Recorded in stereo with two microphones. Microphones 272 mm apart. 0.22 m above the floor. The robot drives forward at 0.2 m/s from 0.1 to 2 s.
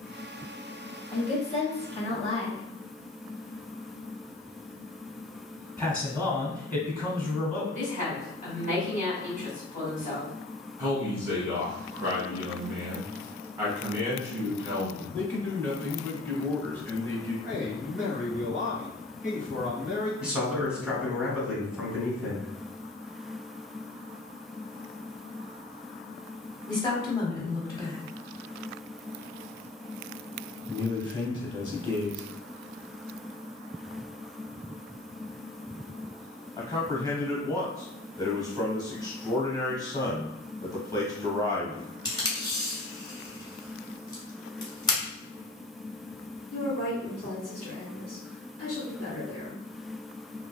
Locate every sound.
1.1 s a woman speaking: 25° left (ahead or behind), 1.2 m
5.8 s a man speaking: 5° left (ahead or behind), 1.0 m
7.7 s a woman speaking: 30° left (ahead or behind), 1.7 m
10.8 s a man speaking: 10° right (ahead or behind), 1.5 m
15.1 s a man speaking: 5° left (ahead or behind), 1.2 m
17.4 s a man speaking: 30° right (ahead or behind), 1.9 m
20.2 s a man speaking: 5° right (ahead or behind), 1.4 m
26.7 s a woman speaking: 15° left (ahead or behind), 1.2 m
30.7 s a man speaking: 15° left (ahead or behind), 1.0 m
36.6 s a man speaking: 15° left (ahead or behind), 1.1 m
42.0 s tape being pulled: 15° left (ahead or behind), 1.1 m
46.5 s a woman speaking: 20° left (ahead or behind), 1.8 m